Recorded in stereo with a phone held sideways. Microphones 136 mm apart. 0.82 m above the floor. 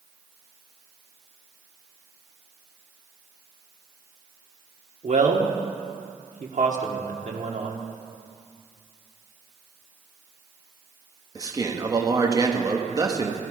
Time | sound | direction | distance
5.0 | a man speaking | 60° right (ahead or behind) | 1.7 m
11.3 | a man speaking | 25° right (ahead or behind) | 1.5 m